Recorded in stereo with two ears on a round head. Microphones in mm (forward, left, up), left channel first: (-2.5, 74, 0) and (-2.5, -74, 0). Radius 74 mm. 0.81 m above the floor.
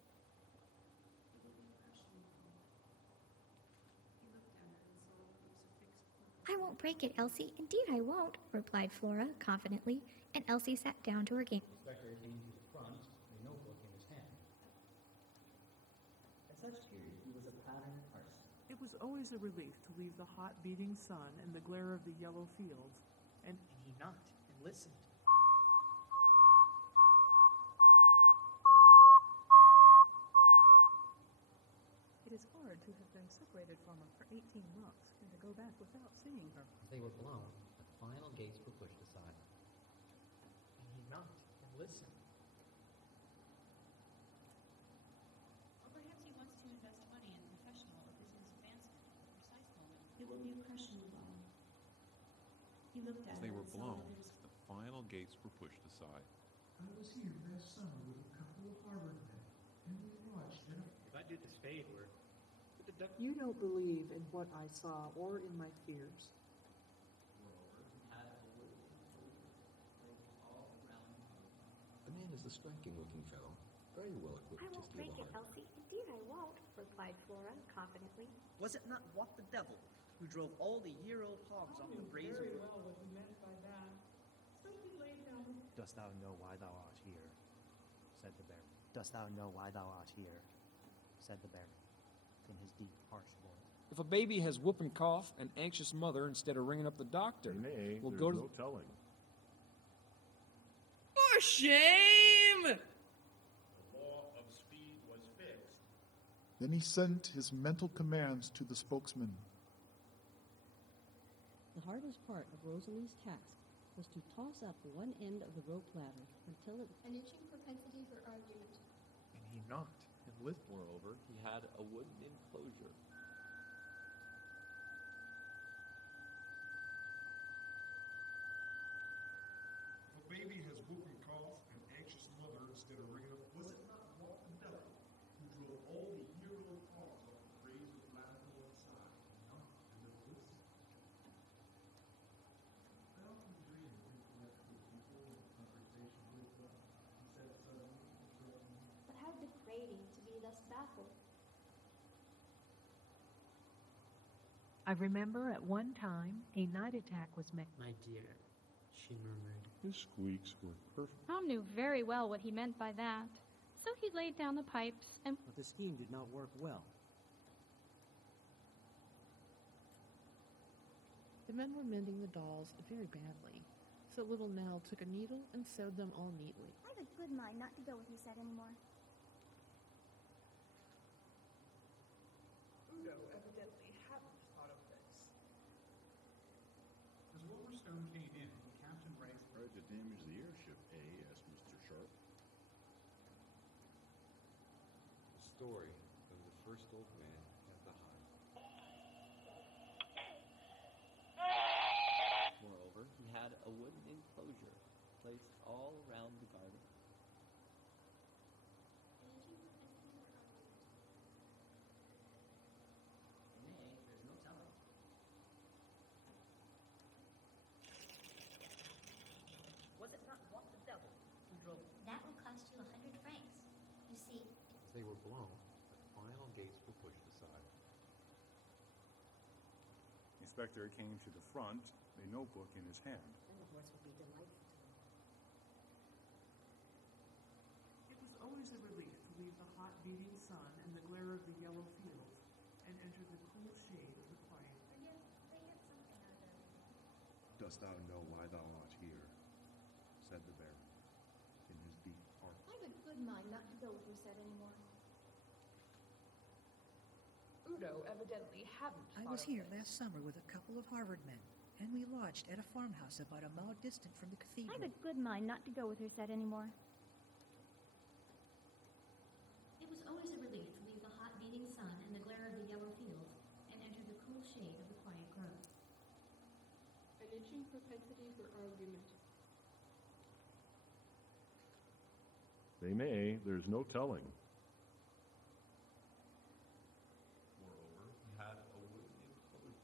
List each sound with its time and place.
1.3 s a woman speaking: 55° left (ahead or behind), 8.5 m
6.5 s a woman speaking: 55° right (ahead or behind), 0.8 m
11.7 s a man speaking: 25° left (ahead or behind), 4.5 m
16.5 s a man speaking: 40° right (ahead or behind), 5.5 m
18.7 s a woman speaking: 15° right (ahead or behind), 0.9 m
23.7 s a man speaking: 5° left (ahead or behind), 2.5 m
25.3 s a siren: 60° left (ahead or behind), 4 m; by 30.9 s 50° right (ahead or behind), 1.9 m
32.2 s a woman speaking: 15° right (ahead or behind), 1.3 m
36.8 s a man speaking: 25° left (ahead or behind), 3 m
40.8 s a man speaking: 30° left (ahead or behind), 3.5 m
45.8 s a woman speaking: 40° left (ahead or behind), 6 m
50.2 s a woman speaking: 40° right (ahead or behind), 5.5 m
53.3 s a man speaking: centre (ahead or behind), 0.9 m
56.8 s a man speaking: 30° left (ahead or behind), 8.5 m
61.0 s a man speaking: 45° right (ahead or behind), 3 m
63.2 s a woman speaking: 20° left (ahead or behind), 1.7 m
67.4 s a man speaking: 35° right (ahead or behind), 7.5 m
72.1 s a man speaking: 35° right (ahead or behind), 2.5 m
74.6 s a woman speaking: 10° right (ahead or behind), 3 m
78.6 s a man speaking: 65° right (ahead or behind), 1.5 m
81.6 s a woman speaking: 65° left (ahead or behind), 4.5 m
85.8 s a man speaking: centre (ahead or behind), 1.0 m
88.9 s a man speaking: 25° left (ahead or behind), 0.8 m
93.9 s a man speaking: 30° left (ahead or behind), 0.5 m
97.5 s a man speaking: 10° right (ahead or behind), 0.8 m
101.2 s a shout: 45° right (ahead or behind), 0.7 m
103.7 s a man speaking: 60° left (ahead or behind), 5.5 m
106.6 s a man speaking: 25° left (ahead or behind), 0.7 m
111.8 s a woman speaking: 35° right (ahead or behind), 0.6 m
117.0 s a woman speaking: 30° left (ahead or behind), 4.5 m
119.3 s a man speaking: centre (ahead or behind), 0.9 m
120.7 s a man speaking: 35° right (ahead or behind), 0.8 m
123.1 s a flute: 55° left (ahead or behind), 9 m
130.1 s a man speaking: 60° right (ahead or behind), 4.5 m
133.5 s a man speaking: 45° right (ahead or behind), 10 m
139.1 s a man speaking: 40° left (ahead or behind), 6 m
143.1 s a man speaking: 10° left (ahead or behind), 9 m
149.1 s a woman speaking: centre (ahead or behind), 3.5 m
154.9 s a woman speaking: 10° right (ahead or behind), 0.5 m
157.8 s a woman speaking: 70° right (ahead or behind), 2 m
159.8 s a man speaking: 40° right (ahead or behind), 0.8 m
161.3 s a woman speaking: 5° right (ahead or behind), 0.5 m
165.5 s a man speaking: 20° right (ahead or behind), 0.7 m
171.5 s a woman speaking: 50° right (ahead or behind), 0.6 m
176.8 s a woman speaking: 15° left (ahead or behind), 1.2 m
182.9 s a woman speaking: 55° left (ahead or behind), 4 m
187.3 s a man speaking: 45° right (ahead or behind), 6.5 m
189.5 s a man speaking: 60° right (ahead or behind), 1.4 m
195.3 s a man speaking: 35° left (ahead or behind), 2.5 m
198.6 s a baby crying: 5° right (ahead or behind), 0.8 m
202.6 s a man speaking: 35° right (ahead or behind), 1.0 m
209.2 s a woman speaking: 35° left (ahead or behind), 8 m
213.5 s a man speaking: 25° left (ahead or behind), 8.5 m
217.8 s tearing paper: 45° right (ahead or behind), 3.5 m
220.0 s a man speaking: 10° left (ahead or behind), 4 m
222.0 s a woman speaking: centre (ahead or behind), 6.5 m
224.8 s a man speaking: 25° right (ahead or behind), 2.5 m
230.4 s a man speaking: 15° left (ahead or behind), 1.0 m
233.5 s a woman speaking: 50° right (ahead or behind), 3.5 m
238.1 s a woman speaking: 15° left (ahead or behind), 6 m
244.9 s a woman speaking: 65° right (ahead or behind), 3.5 m
247.6 s a man speaking: 65° left (ahead or behind), 1.4 m
252.7 s a woman speaking: 25° right (ahead or behind), 4 m
257.6 s a woman speaking: 5° left (ahead or behind), 4 m
259.1 s a man speaking: 55° right (ahead or behind), 0.9 m
264.7 s a woman speaking: 10° right (ahead or behind), 0.8 m
269.8 s a woman speaking: 30° left (ahead or behind), 6.5 m
275.6 s a pop: 25° left (ahead or behind), 5 m
277.2 s a woman speaking: 5° left (ahead or behind), 3.5 m
282.8 s a man speaking: 10° left (ahead or behind), 0.6 m
287.6 s a man speaking: centre (ahead or behind), 5.5 m